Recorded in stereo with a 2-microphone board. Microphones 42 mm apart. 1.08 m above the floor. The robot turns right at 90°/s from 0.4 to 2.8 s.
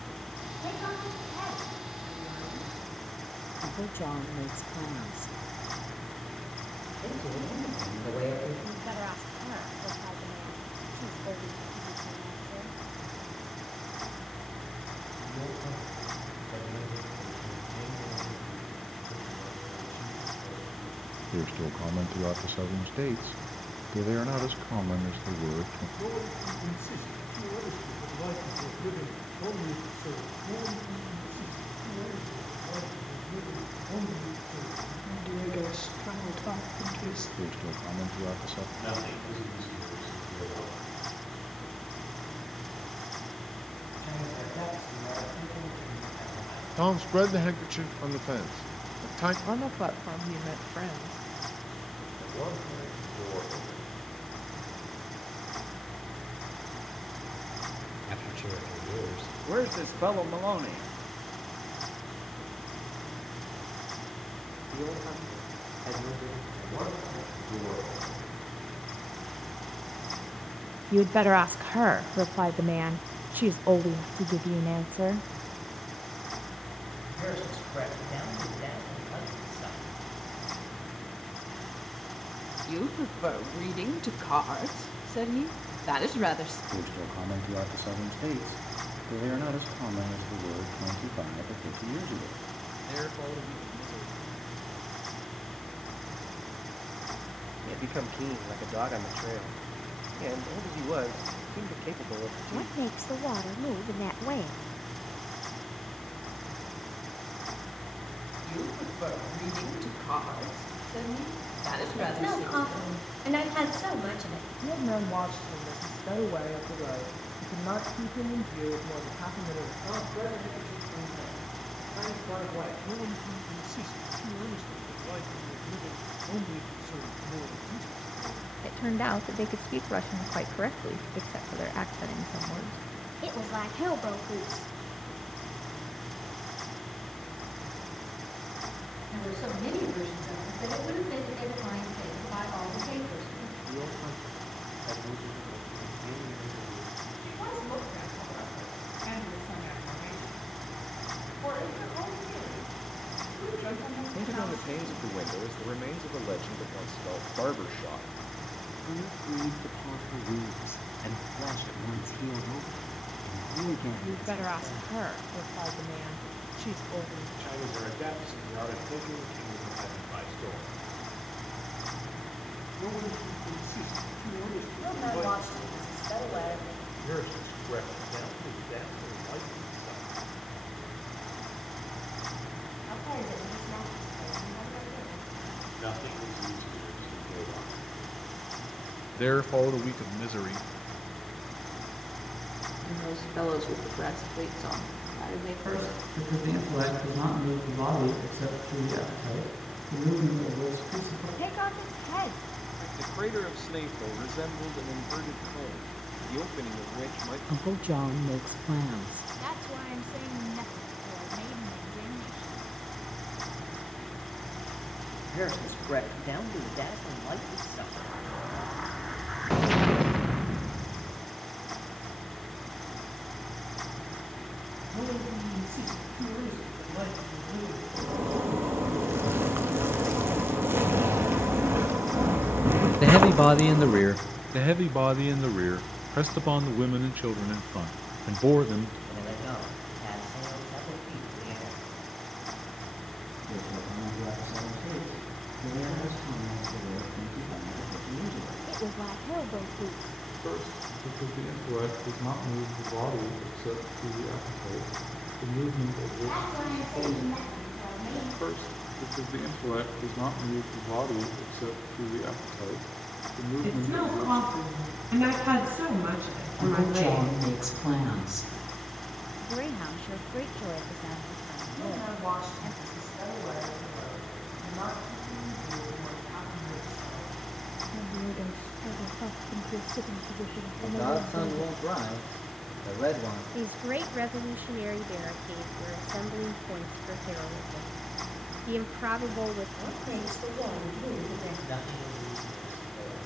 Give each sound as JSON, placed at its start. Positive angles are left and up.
{"t": 0.6, "sound": "a woman speaking", "azimuth_deg": 120, "distance_m": 8.5}
{"t": 3.6, "sound": "a woman speaking", "side_deg": 60, "distance_m": 1.3}
{"t": 7.0, "sound": "a man speaking", "side_deg": 35, "distance_m": 4.5}
{"t": 8.6, "sound": "a woman speaking", "side_deg": -75, "distance_m": 1.5}
{"t": 15.3, "sound": "a man speaking", "side_deg": 55, "distance_m": 4.5}
{"t": 21.3, "sound": "a man speaking", "side_deg": -45, "distance_m": 0.9}
{"t": 26.0, "sound": "a man speaking", "side_deg": 80, "distance_m": 3.0}
{"t": 30.4, "sound": "a man speaking", "side_deg": -50, "distance_m": 5.5}
{"t": 35.0, "sound": "a woman speaking", "side_deg": 20, "distance_m": 3.0}
{"t": 37.4, "sound": "a man speaking", "side_deg": -20, "distance_m": 1.2}
{"t": 38.8, "sound": "a man speaking", "side_deg": 20, "distance_m": 9.0}
{"t": 44.0, "sound": "a man speaking", "side_deg": 80, "distance_m": 5.0}
{"t": 46.8, "sound": "a man speaking", "side_deg": -10, "distance_m": 0.7}
{"t": 49.5, "sound": "a woman speaking", "side_deg": -10, "distance_m": 0.7}
{"t": 52.2, "sound": "a man speaking", "side_deg": 60, "distance_m": 4.0}
{"t": 58.1, "sound": "a man speaking", "side_deg": -5, "distance_m": 2.5}
{"t": 59.5, "sound": "a man speaking", "side_deg": -60, "distance_m": 1.4}
{"t": 64.7, "sound": "a man speaking", "side_deg": -40, "distance_m": 3.0}
{"t": 66.6, "sound": "a man speaking", "side_deg": -20, "distance_m": 9.0}
{"t": 70.9, "sound": "a woman speaking", "side_deg": -45, "distance_m": 0.7}
{"t": 77.0, "sound": "a man speaking", "side_deg": 10, "distance_m": 7.5}
{"t": 82.7, "sound": "a woman speaking", "side_deg": 10, "distance_m": 1.4}
{"t": 86.7, "sound": "a man speaking", "side_deg": -70, "distance_m": 2.0}
{"t": 92.8, "sound": "a man speaking", "side_deg": -5, "distance_m": 1.7}
{"t": 97.7, "sound": "a man speaking", "side_deg": -45, "distance_m": 1.2}
{"t": 102.5, "sound": "a woman speaking", "side_deg": 70, "distance_m": 0.5}
{"t": 108.5, "sound": "a woman speaking", "side_deg": 0, "distance_m": 4.5}
{"t": 112.0, "sound": "a woman speaking", "side_deg": -10, "distance_m": 5.0}
{"t": 114.6, "sound": "a woman speaking", "side_deg": 25, "distance_m": 1.5}
{"t": 119.8, "sound": "a man speaking", "side_deg": -15, "distance_m": 4.0}
{"t": 122.8, "sound": "a man speaking", "side_deg": -10, "distance_m": 1.9}
{"t": 128.6, "sound": "a woman speaking", "side_deg": 40, "distance_m": 0.8}
{"t": 133.2, "sound": "a woman speaking", "side_deg": -10, "distance_m": 2.0}
{"t": 139.1, "sound": "a woman speaking", "side_deg": 10, "distance_m": 6.0}
{"t": 143.7, "sound": "a man speaking", "side_deg": -70, "distance_m": 3.0}
{"t": 147.2, "sound": "a woman speaking", "side_deg": 55, "distance_m": 6.5}
{"t": 154.1, "sound": "a man speaking", "side_deg": 20, "distance_m": 1.3}
{"t": 158.7, "sound": "a woman speaking", "side_deg": 70, "distance_m": 1.9}
{"t": 164.0, "sound": "a woman speaking", "side_deg": -5, "distance_m": 1.0}
{"t": 167.4, "sound": "a man speaking", "side_deg": -20, "distance_m": 4.0}
{"t": 172.8, "sound": "a man speaking", "side_deg": 85, "distance_m": 3.5}
{"t": 174.8, "sound": "a woman speaking", "side_deg": 70, "distance_m": 5.5}
{"t": 176.8, "sound": "a man speaking", "side_deg": 70, "distance_m": 3.5}
{"t": 182.9, "sound": "a woman speaking", "side_deg": 35, "distance_m": 7.0}
{"t": 185.8, "sound": "a man speaking", "side_deg": 50, "distance_m": 3.5}
{"t": 189.2, "sound": "a man speaking", "side_deg": 30, "distance_m": 0.9}
{"t": 192.8, "sound": "a woman speaking", "side_deg": 10, "distance_m": 3.0}
{"t": 195.7, "sound": "a man speaking", "side_deg": -65, "distance_m": 7.0}
{"t": 201.4, "sound": "a woman speaking", "side_deg": 65, "distance_m": 1.5}
{"t": 203.0, "sound": "a man speaking", "side_deg": 10, "distance_m": 1.5}
{"t": 207.5, "sound": "a woman speaking", "side_deg": -35, "distance_m": 0.6}
{"t": 209.4, "sound": "a woman speaking", "side_deg": -25, "distance_m": 1.1}
{"t": 215.1, "sound": "a man speaking", "side_deg": 65, "distance_m": 2.0}
{"t": 218.0, "sound": "an explosion", "side_deg": 0, "distance_m": 0.5}
{"t": 224.9, "sound": "a man speaking", "side_deg": -60, "distance_m": 5.0}
{"t": 227.9, "sound": "a zipper", "side_deg": -65, "distance_m": 1.3}
{"t": 233.0, "sound": "a man speaking", "side_deg": 20, "distance_m": 0.6}
{"t": 234.5, "sound": "a man speaking", "side_deg": -40, "distance_m": 0.6}
{"t": 239.1, "sound": "a man speaking", "side_deg": 5, "distance_m": 5.0}
{"t": 243.5, "sound": "a man speaking", "side_deg": -45, "distance_m": 8.0}
{"t": 248.7, "sound": "a woman speaking", "side_deg": 15, "distance_m": 1.2}
{"t": 250.4, "sound": "a man speaking", "side_deg": 20, "distance_m": 3.0}
{"t": 256.3, "sound": "a woman speaking", "side_deg": 25, "distance_m": 9.5}
{"t": 258.4, "sound": "a man speaking", "side_deg": 45, "distance_m": 3.0}
{"t": 263.6, "sound": "a woman speaking", "side_deg": -45, "distance_m": 10.0}
{"t": 266.6, "sound": "a woman speaking", "side_deg": -10, "distance_m": 7.0}
{"t": 269.4, "sound": "a woman speaking", "side_deg": 20, "distance_m": 0.8}
{"t": 271.7, "sound": "a woman speaking", "side_deg": -10, "distance_m": 9.0}
{"t": 277.9, "sound": "a woman speaking", "side_deg": 45, "distance_m": 1.5}
{"t": 280.8, "sound": "a man speaking", "side_deg": 55, "distance_m": 2.0}
{"t": 283.5, "sound": "a woman speaking", "side_deg": -45, "distance_m": 0.6}
{"t": 289.8, "sound": "a woman speaking", "side_deg": -70, "distance_m": 4.5}
{"t": 291.6, "sound": "a man speaking", "side_deg": 45, "distance_m": 6.0}